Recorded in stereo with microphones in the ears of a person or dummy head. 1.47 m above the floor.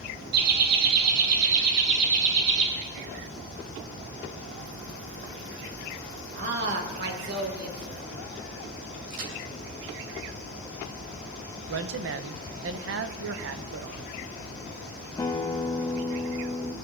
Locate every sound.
0.3 s laughter: 60° right (ahead or behind), 1.8 m; by 2.7 s 40° right (ahead or behind), 3.5 m
6.3 s a woman speaking: 60° right (ahead or behind), 1.9 m
9.1 s a crack: 65° right (ahead or behind), 2.5 m
11.7 s a woman speaking: 65° right (ahead or behind), 0.9 m
15.2 s a guitar: 20° left (ahead or behind), 0.9 m